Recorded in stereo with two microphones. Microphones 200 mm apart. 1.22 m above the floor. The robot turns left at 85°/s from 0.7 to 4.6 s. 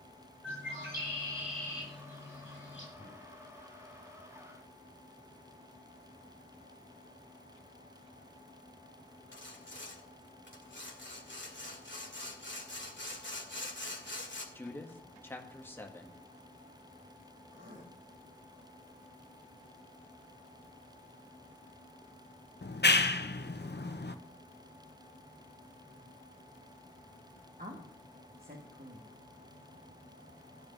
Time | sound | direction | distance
0.4 | a bird | 110° right | 6.5 m
3.0 | a man speaking | 35° left (ahead or behind) | 6.5 m
9.3 | sawing | 65° left (ahead or behind) | 2.5 m
14.6 | a man speaking | 10° left (ahead or behind) | 1.9 m
17.5 | writing | 75° right (ahead or behind) | 9 m
22.6 | a clap | 60° left (ahead or behind) | 0.9 m
27.6 | a woman speaking | 45° right (ahead or behind) | 1.9 m